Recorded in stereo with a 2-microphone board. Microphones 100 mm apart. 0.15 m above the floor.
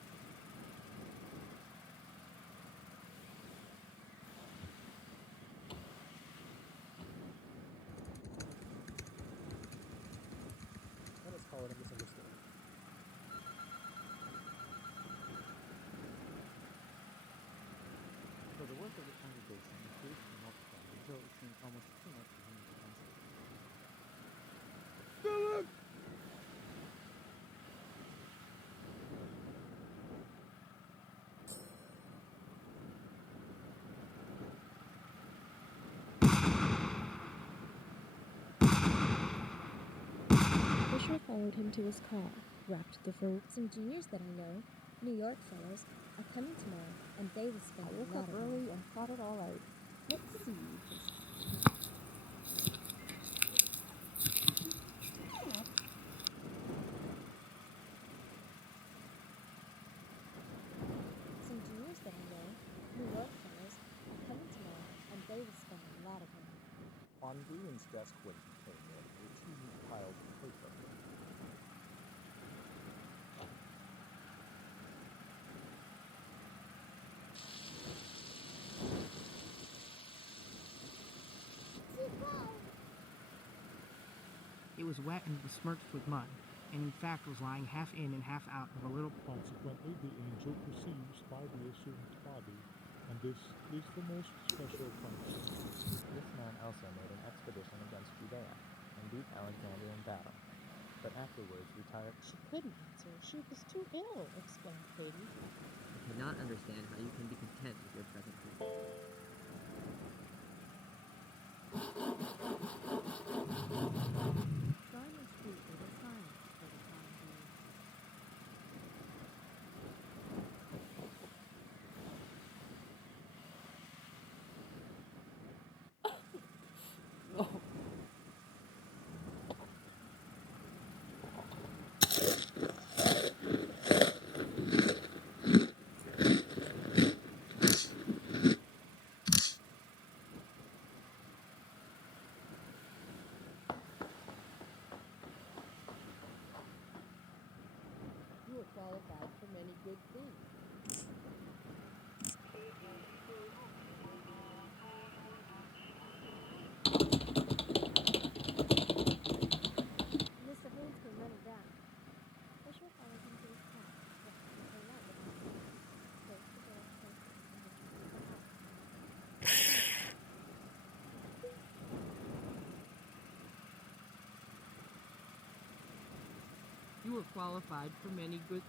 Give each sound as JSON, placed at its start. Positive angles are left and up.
{"t": 4.5, "sound": "a cupboard door", "side_deg": 60}
{"t": 7.9, "sound": "typing on a keyboard", "side_deg": 35}
{"t": 11.2, "sound": "a man speaking", "side_deg": 25}
{"t": 13.3, "sound": "a phone ringing", "side_deg": 65}
{"t": 18.6, "sound": "a man speaking", "side_deg": 35}
{"t": 25.2, "sound": "a shout", "side_deg": 0}
{"t": 31.5, "sound": "a chime", "side_deg": -30}
{"t": 36.2, "sound": "an explosion", "side_deg": 5}
{"t": 40.9, "sound": "a woman speaking", "side_deg": 55}
{"t": 43.5, "sound": "a woman speaking", "side_deg": 60}
{"t": 47.8, "sound": "a woman speaking", "side_deg": 65}
{"t": 50.1, "sound": "crushing", "side_deg": -15}
{"t": 55.3, "sound": "a cupboard door", "side_deg": 65}
{"t": 61.4, "sound": "a woman speaking", "side_deg": 70}
{"t": 67.2, "sound": "a man speaking", "side_deg": 65}
{"t": 73.3, "sound": "a microwave", "side_deg": 85}
{"t": 77.3, "sound": "frying", "side_deg": 60}
{"t": 81.9, "sound": "a child speaking", "side_deg": 55}
{"t": 84.8, "sound": "a man speaking", "side_deg": 15}
{"t": 89.2, "sound": "a man speaking", "side_deg": 60}
{"t": 94.5, "sound": "crushing", "side_deg": 30}
{"t": 96.1, "sound": "a man speaking", "side_deg": 55}
{"t": 102.2, "sound": "a woman speaking", "side_deg": 40}
{"t": 105.9, "sound": "a man speaking", "side_deg": 5}
{"t": 108.6, "sound": "a piano", "side_deg": 65}
{"t": 111.7, "sound": "sawing", "side_deg": 10}
{"t": 113.5, "sound": "breathing", "side_deg": 55}
{"t": 114.8, "sound": "a woman speaking", "side_deg": 30}
{"t": 120.7, "sound": "crumpling", "side_deg": 75}
{"t": 126.0, "sound": "crying", "side_deg": 60}
{"t": 129.1, "sound": "a squeak", "side_deg": 55}
{"t": 132.0, "sound": "chewing", "side_deg": 55}
{"t": 137.6, "sound": "dripping", "side_deg": 45}
{"t": 143.7, "sound": "footsteps", "side_deg": 45}
{"t": 148.5, "sound": "a woman speaking", "side_deg": 40}
{"t": 150.8, "sound": "dripping", "side_deg": 60}
{"t": 152.4, "sound": "singing", "side_deg": 65}
{"t": 156.8, "sound": "typing on a keyboard", "side_deg": 75}
{"t": 160.4, "sound": "a woman speaking", "side_deg": 35}
{"t": 162.7, "sound": "a woman speaking", "side_deg": 80}
{"t": 169.4, "sound": "a drill", "side_deg": 15}
{"t": 171.4, "sound": "a cowbell", "side_deg": 35}
{"t": 177.0, "sound": "a woman speaking", "side_deg": 10}